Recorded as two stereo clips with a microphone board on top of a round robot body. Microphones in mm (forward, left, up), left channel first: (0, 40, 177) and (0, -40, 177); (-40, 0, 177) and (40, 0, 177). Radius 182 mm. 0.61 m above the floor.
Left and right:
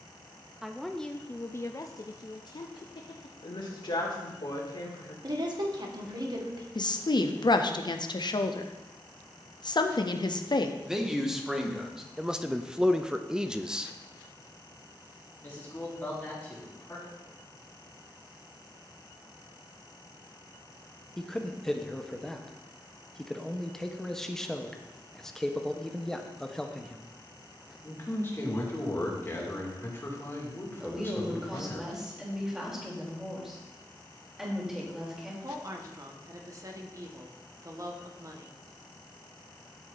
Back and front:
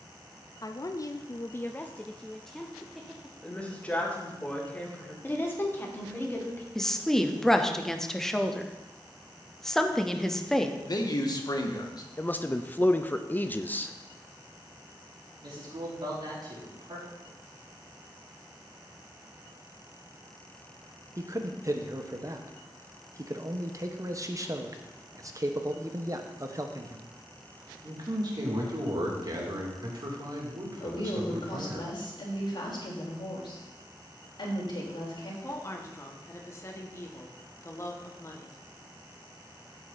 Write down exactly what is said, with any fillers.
I warn you, you will be arrested if you attempt to pick it up. And Missus Jackson's boy came for him. But it has been kept in pretty good repair. His sleeve brushed against her shoulder. Something in his face. They use spring guns. It must have been floating for ages. Missus Gould felt that too. Perfectly. He couldn't pity her for that. He could only take her as she showed, as capable even yet of helping him. When Coonskin went to work gathering petrified woodcutters from the would cost less and be faster than a horse, and would take less care. Paul Armstrong had a besetting evil, the love of money.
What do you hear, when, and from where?
0.6 s a woman speaking: 170° right, 0.9 m; by 3.3 s 85° left, 1.4 m
3.4 s a woman speaking: 105° left, 3 m
5.2 s a woman speaking: 120° right, 2 m
6.8 s a woman speaking: 95° left, 1.1 m
10.8 s a man speaking: 175° right, 1.8 m
12.2 s a man speaking: 160° right, 0.9 m
15.4 s a man speaking: 20° left, 5.5 m
21.2 s a man speaking: 5° left, 1.4 m
27.8 s a man speaking: 30° left, 3 m
30.8 s a woman speaking: 175° right, 3.5 m
35.4 s a woman speaking: 130° right, 1.8 m